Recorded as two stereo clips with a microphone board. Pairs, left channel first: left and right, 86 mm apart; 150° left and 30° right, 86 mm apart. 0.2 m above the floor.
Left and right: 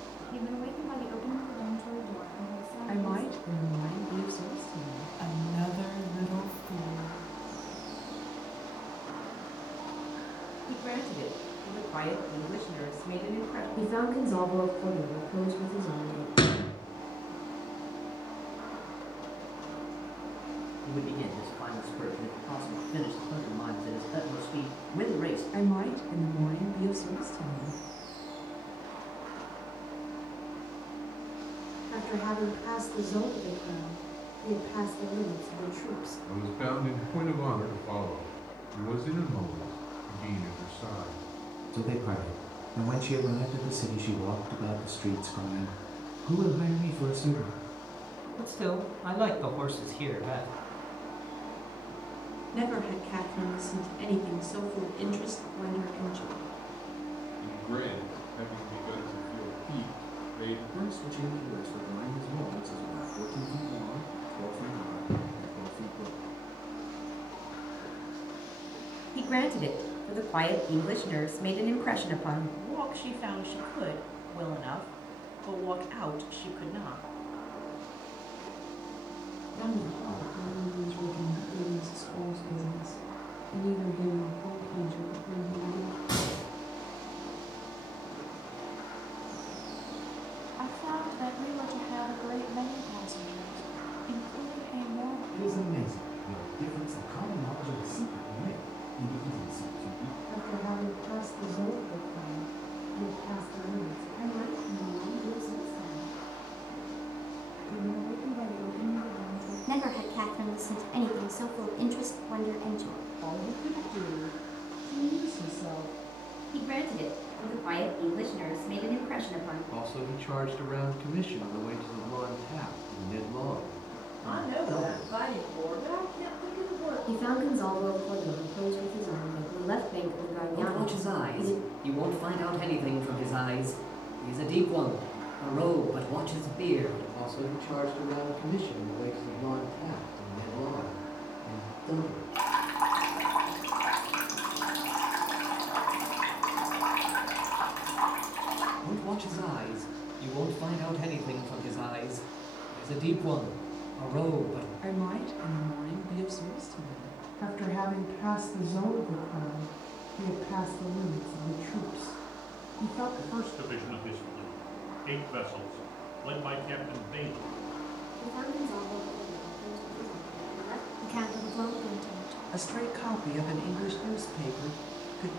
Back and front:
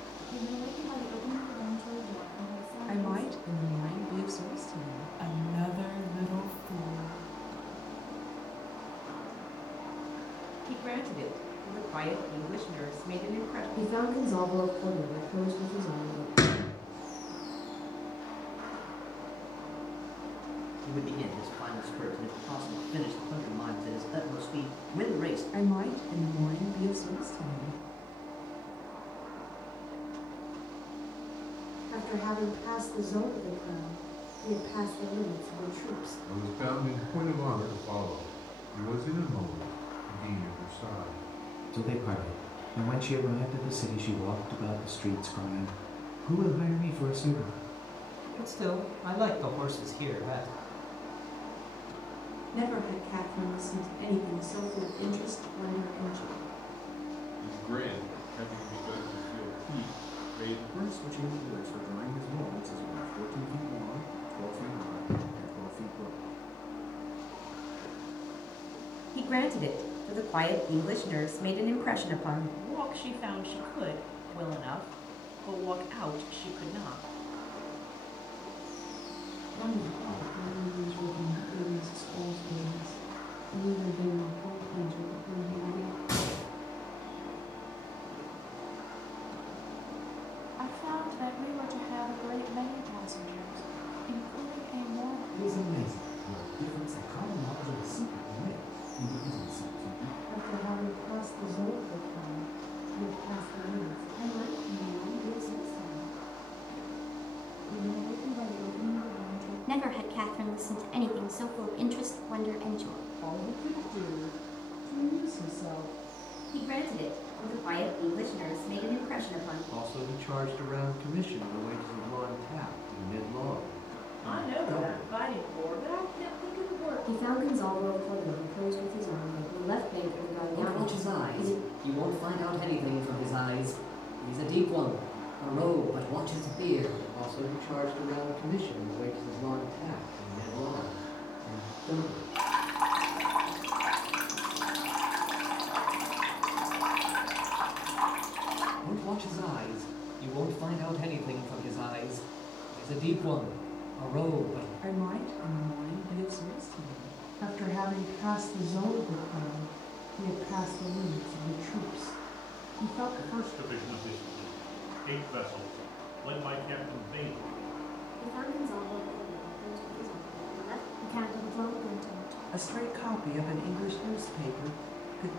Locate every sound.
0.3 s a woman speaking: 165° right, 2.5 m; by 3.4 s 115° left, 4 m
2.9 s a woman speaking: 60° left, 1.2 m
5.2 s a woman speaking: 30° left, 1.0 m
10.7 s a woman speaking: 50° left, 1.7 m
13.8 s a woman speaking: 150° left, 2 m
16.4 s a gunshot: 105° left, 0.5 m
20.9 s a man speaking: 55° left, 1.4 m
25.5 s a woman speaking: 115° left, 1.3 m
31.9 s a woman speaking: 130° left, 3 m
36.3 s a man speaking: 15° left, 2.5 m
41.7 s a man speaking: 140° right, 1.4 m
48.4 s a man speaking: 30° right, 1.4 m
52.5 s a woman speaking: 175° left, 3 m
57.4 s a man speaking: 95° left, 2 m
60.7 s a man speaking: 80° right, 1.9 m
65.1 s a thud: 100° left, 1.4 m
69.2 s a woman speaking: 130° left, 1.1 m
72.6 s a woman speaking: 70° right, 1.1 m
79.5 s a woman speaking: 140° left, 4 m
86.1 s a gunshot: 105° left, 3.5 m
90.6 s a woman speaking: 60° right, 1.3 m
95.3 s a man speaking: 160° left, 2 m
100.3 s a woman speaking: 135° left, 3 m
104.2 s a woman speaking: 155° right, 2 m
107.7 s a woman speaking: 65° right, 2 m
109.7 s a woman speaking: 105° right, 1.4 m
113.2 s a woman speaking: 175° right, 2.5 m
116.5 s a woman speaking: 155° right, 2 m
119.7 s a man speaking: 20° left, 1.8 m
124.2 s a woman speaking: 135° right, 3 m
127.1 s a woman speaking: 155° left, 2.5 m
130.5 s a man speaking: 25° right, 2.5 m
137.1 s a man speaking: 105° left, 3 m
142.3 s dripping: 50° left, 1.9 m
148.8 s a man speaking: 160° right, 1.5 m
154.8 s a woman speaking: 5° left, 1.4 m
157.4 s a woman speaking: 45° left, 1.3 m
163.2 s a man speaking: 50° right, 2.0 m
168.2 s a woman speaking: 110° right, 3 m
171.0 s a woman speaking: straight behind, 1.8 m
172.5 s a woman speaking: straight ahead, 1.3 m